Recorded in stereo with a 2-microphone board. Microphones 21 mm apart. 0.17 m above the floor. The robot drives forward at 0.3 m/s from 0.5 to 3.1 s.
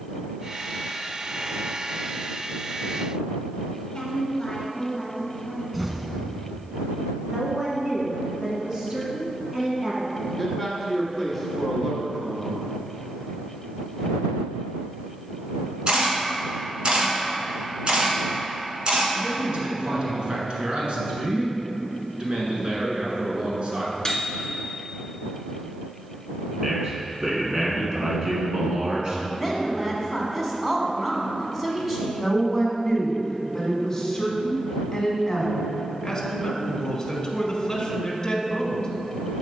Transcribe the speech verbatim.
No one knew, but it was certain and inevitable. Get back to your place for a look. You didn't find out the fact of your absence, do you? Demanded Larry after a long silence. Next, they demanded that I give them a large... Then the lad thought this all wrong, so he changed. No one knew, but it was certain and inevitable. Ask the mountain wolves that tore the flesh from their dead bones.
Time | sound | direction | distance
3.9 | a woman speaking | 25° left (ahead or behind) | 1.6 m
5.7 | an explosion | 10° right (ahead or behind) | 0.7 m
7.3 | a woman speaking | 35° right (ahead or behind) | 1.5 m
10.4 | a man speaking | 5° left (ahead or behind) | 1.1 m
15.9 | a camera shutter | 45° right (ahead or behind) | 1.9 m
19.1 | a man speaking | 50° right (ahead or behind) | 1.7 m
24.1 | a microwave | 15° left (ahead or behind) | 1.7 m
26.6 | a man speaking | 35° right (ahead or behind) | 2 m
29.3 | a woman speaking | 5° right (ahead or behind) | 1.3 m
32.2 | a woman speaking | 25° left (ahead or behind) | 1.5 m
36.0 | a man speaking | 30° left (ahead or behind) | 1.2 m